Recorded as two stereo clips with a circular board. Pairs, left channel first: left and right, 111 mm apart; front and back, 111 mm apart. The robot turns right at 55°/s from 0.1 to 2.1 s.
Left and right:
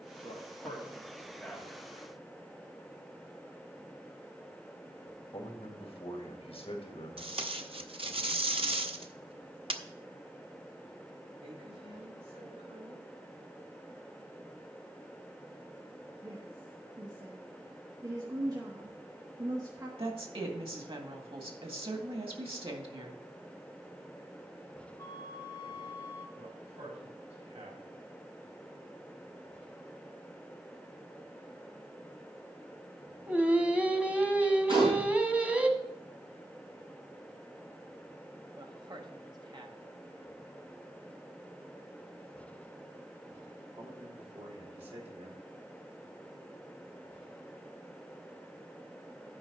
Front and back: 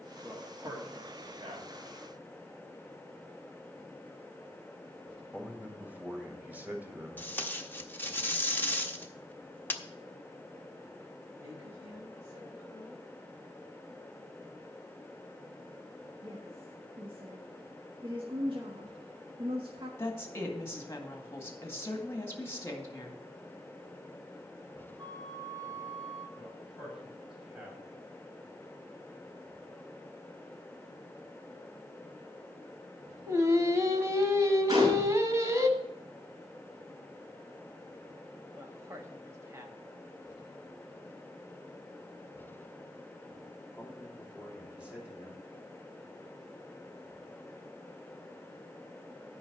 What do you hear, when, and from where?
0.2 s a man speaking: 100° left, 1.8 m; by 1.8 s 175° right, 1.8 m
5.3 s a man speaking: 110° left, 1.7 m
7.2 s tape being pulled: 70° right, 0.8 m
11.4 s a woman speaking: 115° right, 5.5 m
16.2 s a woman speaking: 145° right, 1.3 m
20.0 s a woman speaking: 65° right, 1.9 m
25.0 s a flute: 135° left, 2.5 m
26.4 s a man speaking: 100° right, 5 m
33.3 s singing: 155° right, 1.0 m
34.7 s a gunshot: 125° right, 4.5 m
38.6 s a man speaking: 125° right, 1.2 m
43.7 s a man speaking: 100° right, 2.5 m